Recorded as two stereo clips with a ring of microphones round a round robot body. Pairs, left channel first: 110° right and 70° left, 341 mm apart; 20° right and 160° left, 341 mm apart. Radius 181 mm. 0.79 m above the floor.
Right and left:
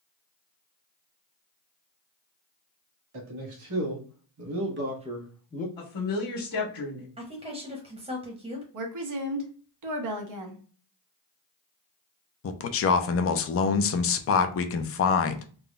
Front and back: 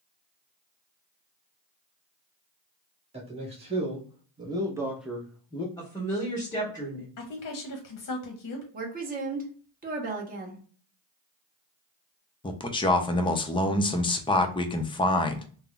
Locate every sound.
3.1 s a man speaking: 85° left, 1.7 m; by 5.7 s 85° right, 0.7 m
5.8 s a woman speaking: 105° right, 1.4 m
7.2 s a woman speaking: 5° right, 0.8 m
8.7 s a woman speaking: 95° left, 0.9 m
12.4 s a man speaking: 90° right, 0.5 m